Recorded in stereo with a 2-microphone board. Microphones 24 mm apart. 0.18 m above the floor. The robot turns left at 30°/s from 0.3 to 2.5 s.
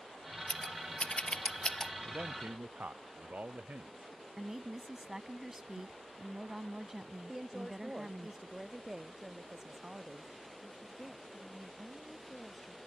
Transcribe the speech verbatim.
Then came the cock with all the hens. And made Missy slacken her speed and rode on more gently. He and George Ward used to go every day during the Christmas holidays. You forget that when you only girls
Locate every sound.
0.5 s scissors: 60° left (ahead or behind); by 1.9 s 20° left (ahead or behind)
2.0 s a man speaking: 75° right (ahead or behind); by 4.1 s 85° right
4.4 s a woman speaking: 20° right (ahead or behind)
7.3 s a woman speaking: 15° right (ahead or behind)
10.6 s a woman speaking: 15° left (ahead or behind)